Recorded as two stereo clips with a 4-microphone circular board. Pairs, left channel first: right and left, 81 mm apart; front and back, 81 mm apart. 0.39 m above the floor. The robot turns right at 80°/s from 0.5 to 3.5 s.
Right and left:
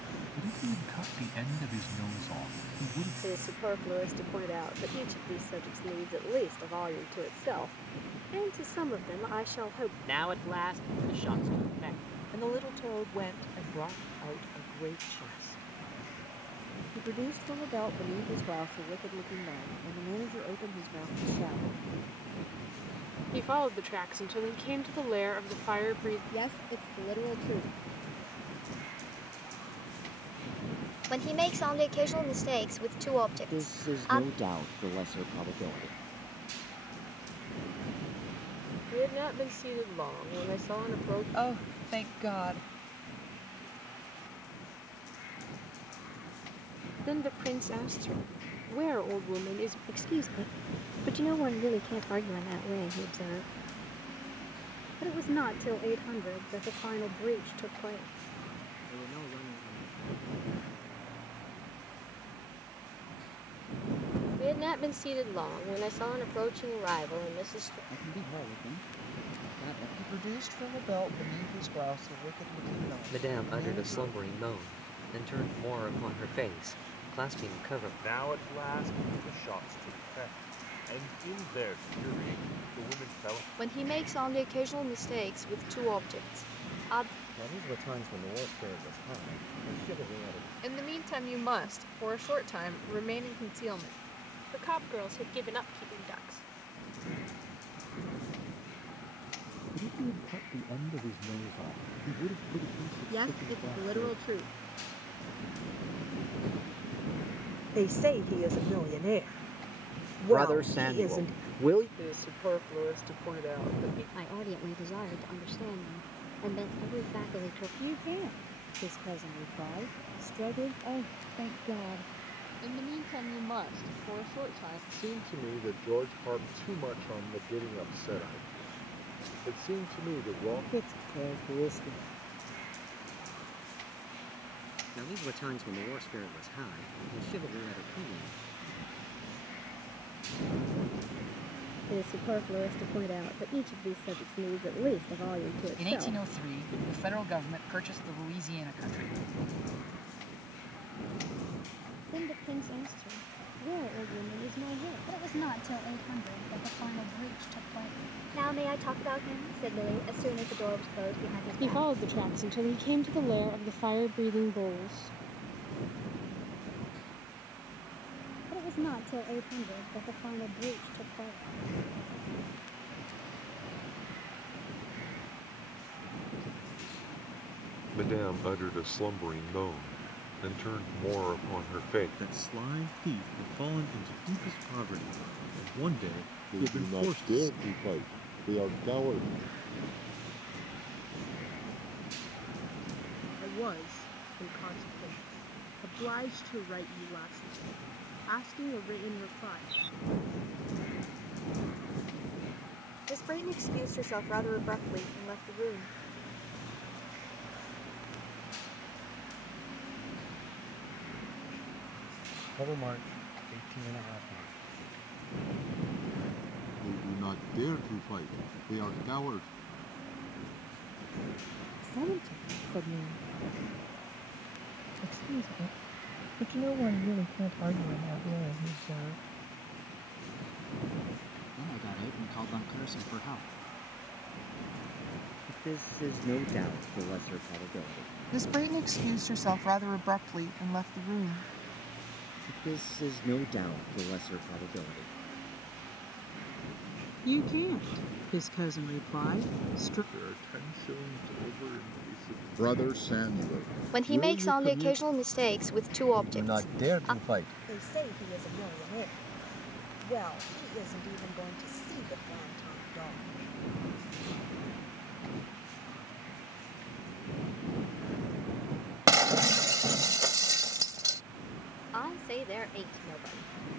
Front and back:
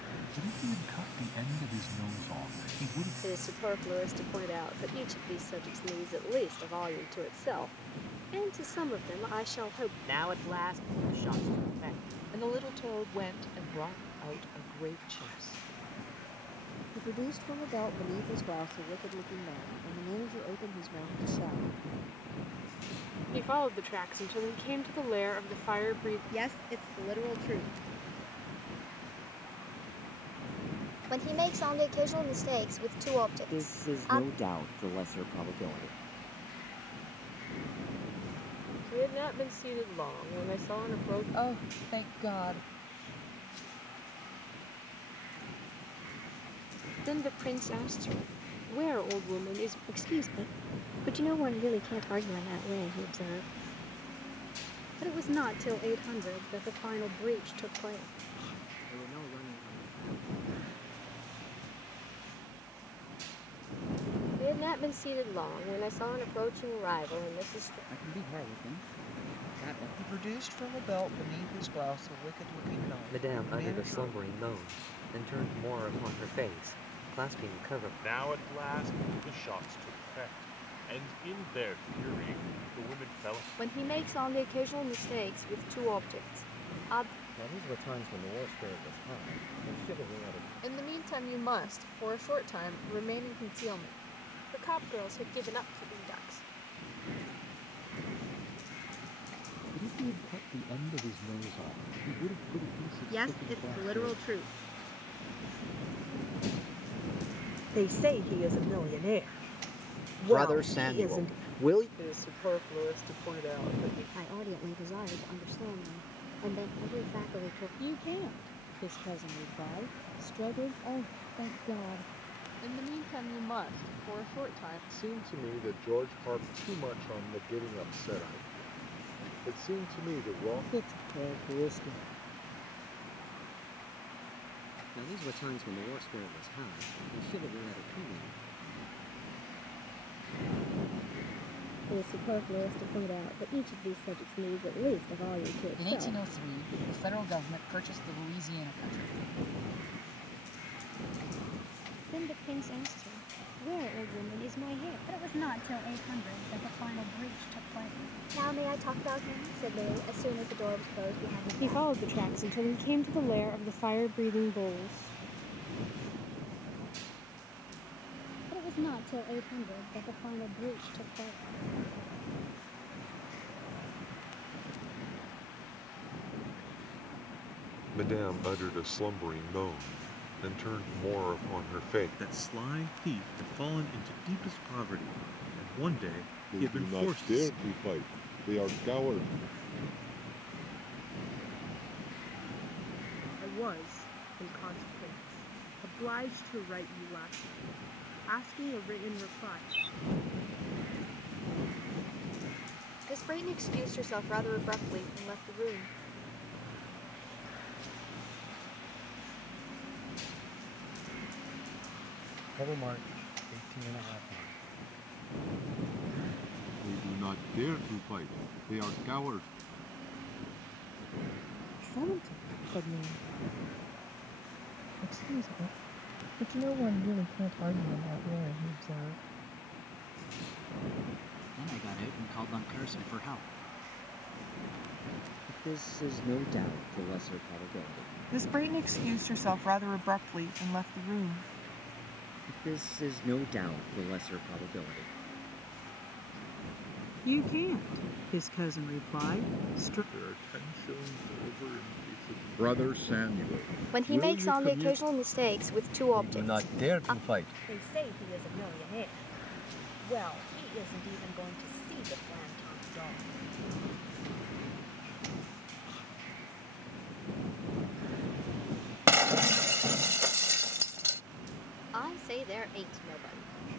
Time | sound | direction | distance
0.4 | a man speaking | 95° left | ?
3.2 | a woman speaking | 65° left | ?
10.1 | a man speaking | 155° left | ?
12.3 | a woman speaking | 65° right | ?
16.9 | a woman speaking | 25° left | ?
23.3 | a woman speaking | 40° left | ?
26.3 | a woman speaking | 90° right | ?
31.1 | a woman speaking | 175° right | ?
33.3 | a man speaking | 60° left | ?
38.9 | a woman speaking | 50° left | ?
41.3 | a woman speaking | 5° right | ?
47.1 | a woman speaking | 55° left | ?
49.9 | a woman speaking | 55° right | ?
55.0 | a woman speaking | 105° right | ?
58.9 | a man speaking | 50° right | ?
64.4 | a woman speaking | 20° left | ?
67.9 | a man speaking | 85° right | ?
70.0 | a woman speaking | 90° left | ?
73.1 | a man speaking | 170° right | ?
78.0 | a man speaking | 85° right | ?
83.6 | a woman speaking | 5° left | ?
87.4 | a man speaking | 50° left | ?
90.6 | a woman speaking | straight ahead | ?
94.5 | a woman speaking | 20° left | ?
99.7 | a man speaking | 35° right | ?
103.1 | a woman speaking | 100° left | ?
107.8 | a woman speaking | 130° left | ?
110.3 | a man speaking | 75° left | ?
112.0 | a woman speaking | 40° left | ?
114.1 | a woman speaking | 155° right | ?
117.8 | a woman speaking | 35° left | ?
120.8 | a woman speaking | 35° left | ?
122.6 | a woman speaking | 75° left | ?
124.9 | a man speaking | 50° left | ?
130.7 | a man speaking | 35° right | ?
134.9 | a man speaking | 10° right | ?
141.9 | a woman speaking | 10° left | ?
145.8 | a man speaking | 15° left | ?
152.1 | a woman speaking | 85° left | ?
155.1 | a woman speaking | 70° right | ?
158.3 | a woman speaking | 155° left | ?
161.6 | a woman speaking | 60° left | ?
168.5 | a woman speaking | 25° right | ?
177.9 | a man speaking | 60° right | ?
182.2 | a man speaking | 90° left | ?
186.5 | a man speaking | 95° left | ?
193.4 | a woman speaking | 55° right | ?
199.7 | a bird | 105° right | ?
203.1 | a woman speaking | 70° right | ?
212.6 | a man speaking | 135° left | ?
216.8 | a man speaking | 110° right | ?
221.8 | a woman speaking | 50° left | ?
225.0 | a woman speaking | 145° left | ?
231.6 | a man speaking | 75° right | ?
235.5 | a man speaking | 25° right | ?
238.3 | a woman speaking | 125° left | ?
242.5 | a man speaking | 100° right | ?
247.2 | a woman speaking | 55° right | ?
250.1 | a man speaking | 50° left | ?
252.6 | a man speaking | 110° right | ?
253.9 | a woman speaking | 160° right | ?
256.1 | a man speaking | 105° left | ?
257.7 | a woman speaking | 65° right | ?
269.1 | breaking glass | 130° left | ?
271.9 | a woman speaking | 110° right | ?